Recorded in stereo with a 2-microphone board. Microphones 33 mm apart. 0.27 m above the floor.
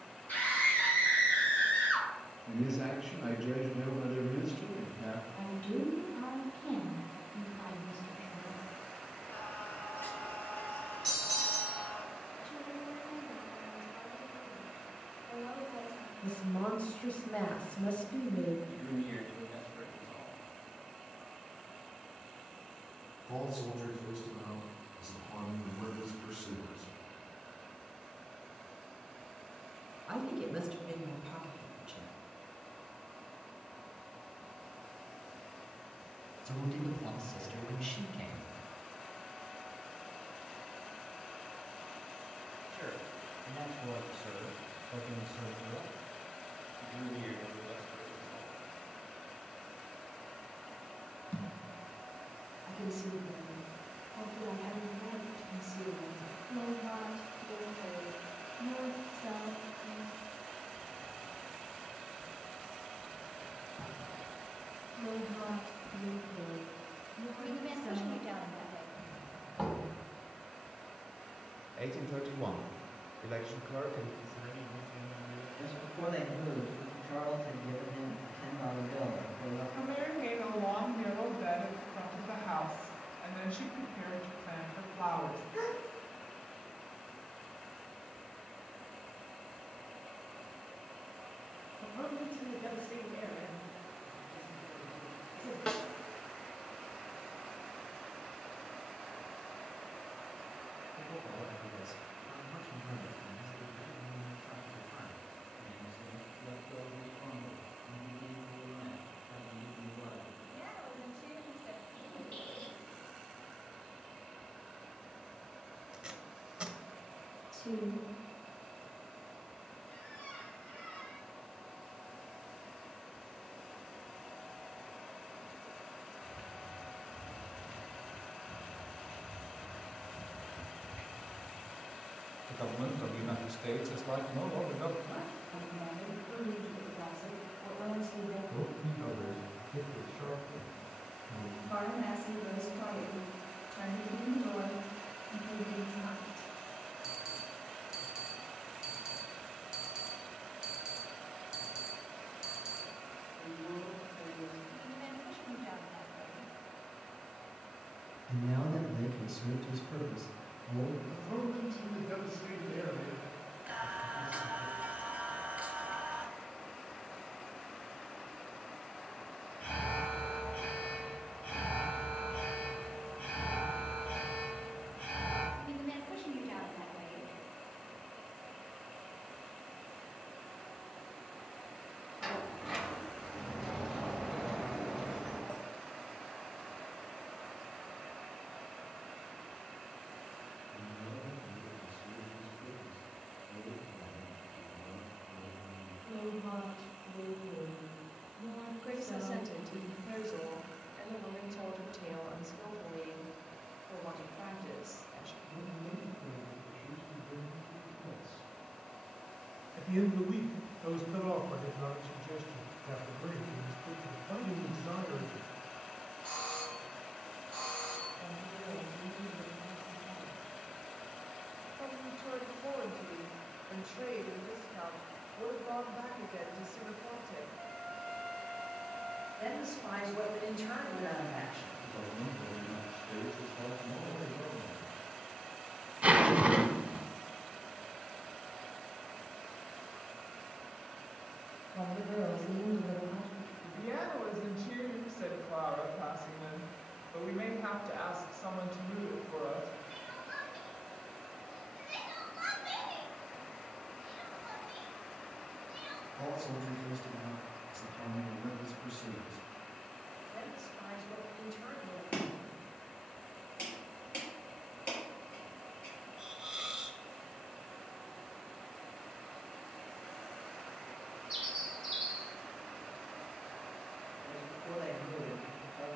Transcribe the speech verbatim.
In this action I judge no other minister. Now, I do all I can, replied Mister Troll. Children, remember that I was already warned. A low voice answered. This monstrous mass must be made. He drew near to a desperate resolve. All the soldier faced about was upon the murderous pursuers. I think it must have been your pocket handkerchief. So did the plump sister when she came. Sure, and that's what, sir, spoken served her up. He drew near to a desperate resolve. I can see it, Mary. How could I have a right to conceal it? No right, no hold. North, south, east. No hot, no cold. Bring the man pushing you down that way. eighteen thirty-one. Election clerk and Just before they moved, Mister Charles had given him a ten dollar bill to fill up. Her mare made a long narrow bed at the front of the house, and then she prepared to plant her flowers. Apartments in the devastated area. Two. The government of the United States is like no other government. What? Automatic, hurrying to the closet, or honestly begging. Both meet others, hit with sharp hooks. Carl Massey rose quietly, turned the key in the door, and proved it was locked. And now that Lake had served his purpose, all apartments in the devastated area. You mean the man pushing you down in that way? No hot, no cold. Grace assented to the proposal, and the woman told her tale unskillfully, for want of practice, as she could. At the end of the week, I was cut off by hypnotic suggestion. Half the drink and was put to the fighting desire. All the girls remembered across the couch. But we returned quarantine, and trade and discount would have gone back again to Sinaquante. Then the spies weapon in turn went out of action. The government of the United States is like no other government. One of the girls leaned a little out. The piano is in tune, said Clara, passing them. But we may have to ask someone to move it for us. All soldiers faced about as upon the relentless pursuers. Then the spies weapon in turn went out. Just before they moved, Mister Charles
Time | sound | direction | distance
0.3 | a scream | 60° left (ahead or behind) | 2.5 m
2.5 | a man speaking | 10° right (ahead or behind) | 2.5 m
5.3 | a woman speaking | 45° left (ahead or behind) | 2.0 m
9.3 | singing | 70° left (ahead or behind) | 0.8 m
11.0 | a bell | 15° left (ahead or behind) | 2 m
12.4 | a woman speaking | 30° left (ahead or behind) | 1.9 m
16.2 | a woman speaking | 40° left (ahead or behind) | 1.1 m
18.7 | a man speaking | 50° left (ahead or behind) | 2.5 m
23.3 | a man speaking | 20° left (ahead or behind) | 1.8 m
30.1 | a woman speaking | 20° right (ahead or behind) | 1.4 m
36.5 | a man speaking | 20° left (ahead or behind) | 1.3 m
42.7 | a man speaking | 20° right (ahead or behind) | 1.2 m
46.8 | a man speaking | 15° left (ahead or behind) | 1.1 m
51.3 | a thud | 50° left (ahead or behind) | 0.9 m
52.7 | a woman speaking | 5° right (ahead or behind) | 1.6 m
56.5 | a woman speaking | 20° right (ahead or behind) | 1.3 m
60.2 | writing | 35° left (ahead or behind) | 3 m
65.0 | a woman speaking | 20° right (ahead or behind) | 1.9 m
67.4 | a woman speaking | 15° right (ahead or behind) | 1.0 m
69.0 | a doorbell | 15° left (ahead or behind) | 1.9 m
71.7 | a man speaking | 15° right (ahead or behind) | 0.9 m
74.2 | a man speaking | 5° left (ahead or behind) | 1.4 m
75.6 | a man speaking | 35° left (ahead or behind) | 1.8 m
79.8 | a woman speaking | 40° left (ahead or behind) | 1.3 m
85.5 | a gasp | 55° left (ahead or behind) | 2.5 m
91.8 | a man speaking | 55° left (ahead or behind) | 2 m
95.7 | a snare drum | 20° left (ahead or behind) | 0.5 m
101.0 | a man speaking | 5° right (ahead or behind) | 1.5 m
105.6 | a man speaking | 45° left (ahead or behind) | 2 m
110.4 | a woman speaking | 15° left (ahead or behind) | 1.4 m
111.9 | a squeak | 40° left (ahead or behind) | 1.3 m
115.9 | tape being pulled | 25° right (ahead or behind) | 0.7 m
117.5 | a woman speaking | 15° left (ahead or behind) | 1.3 m
119.9 | a squeak | 40° left (ahead or behind) | 1.5 m
126.2 | footsteps | 10° left (ahead or behind) | 1.6 m
132.5 | a man speaking | centre (ahead or behind) | 1.1 m
135.1 | a woman speaking | 20° left (ahead or behind) | 1.6 m
138.5 | a man speaking | 10° right (ahead or behind) | 2.5 m
141.7 | a woman speaking | 25° left (ahead or behind) | 1.7 m
147.0 | an alarm | 10° right (ahead or behind) | 1.9 m
153.4 | a woman speaking | 65° left (ahead or behind) | 2.5 m
154.7 | a woman speaking | 15° right (ahead or behind) | 1.2 m
158.3 | a man speaking | centre (ahead or behind) | 1.7 m
161.1 | a man speaking | 15° left (ahead or behind) | 1.5 m
163.7 | singing | 45° right (ahead or behind) | 0.8 m
169.6 | an alarm | 55° left (ahead or behind) | 2 m
175.6 | a woman speaking | 25° left (ahead or behind) | 2.0 m
182.2 | a sliding door | 10° left (ahead or behind) | 2.5 m
185.5 | a clink | 40° left (ahead or behind) | 1.0 m
190.7 | a man speaking | 60° left (ahead or behind) | 2.5 m
196.0 | a woman speaking | 10° left (ahead or behind) | 1.1 m
198.8 | a woman speaking | 5° left (ahead or behind) | 0.9 m
205.5 | a man speaking | 25° left (ahead or behind) | 2.5 m
209.8 | a man speaking | 20° right (ahead or behind) | 0.9 m
216.2 | a doorbell | 40° left (ahead or behind) | 2.5 m
218.2 | a woman speaking | 20° left (ahead or behind) | 0.9 m
221.8 | a woman speaking | 20° right (ahead or behind) | 1.0 m
227.6 | a trumpet | 25° left (ahead or behind) | 2.5 m
229.4 | a woman speaking | 25° left (ahead or behind) | 1.9 m
231.8 | a man speaking | 25° left (ahead or behind) | 3 m
236.0 | a zipper | 40° right (ahead or behind) | 0.6 m
241.7 | a woman speaking | 25° left (ahead or behind) | 1.0 m
243.6 | a woman speaking | 20° left (ahead or behind) | 1.0 m
249.9 | crying | 20° left (ahead or behind) | 3 m
256.1 | a man speaking | 20° left (ahead or behind) | 3 m
260.3 | a woman speaking | 15° left (ahead or behind) | 1.1 m
262.1 | chopping | 40° left (ahead or behind) | 2.5 m
266.2 | a hiss | 10° right (ahead or behind) | 0.8 m
271.3 | a bird | 20° left (ahead or behind) | 2.5 m
274.3 | a man speaking | 40° left (ahead or behind) | 1.3 m